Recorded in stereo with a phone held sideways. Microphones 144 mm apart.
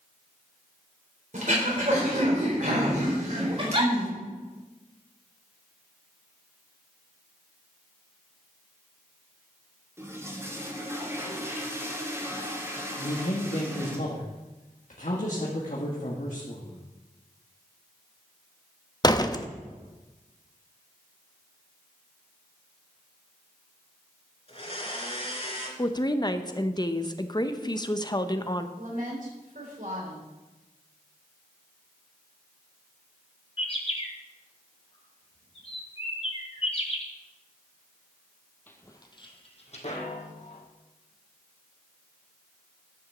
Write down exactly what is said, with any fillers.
When we came to Baker's mother, the Countess had recovered from her swoon. For three nights and days, a great feast was held in honor. Lament for Flodden.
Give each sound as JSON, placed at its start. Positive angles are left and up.
{"t": 1.3, "sound": "throat clearing", "side_deg": -60, "distance_m": 3.5}
{"t": 3.6, "sound": "a giggle", "side_deg": -40, "distance_m": 4.0}
{"t": 10.0, "sound": "a toilet flushing", "side_deg": -20, "distance_m": 2.0}
{"t": 13.0, "sound": "a man speaking", "side_deg": 60, "distance_m": 1.5}
{"t": 19.0, "sound": "a door slam", "side_deg": 30, "distance_m": 0.5}
{"t": 24.5, "sound": "a blender", "side_deg": 45, "distance_m": 2.5}
{"t": 25.8, "sound": "a woman speaking", "side_deg": 30, "distance_m": 0.6}
{"t": 28.8, "sound": "a woman speaking", "side_deg": -70, "distance_m": 4.0}
{"t": 33.6, "sound": "a bird", "side_deg": 40, "distance_m": 2.0}
{"t": 38.7, "sound": "footsteps", "side_deg": 15, "distance_m": 1.4}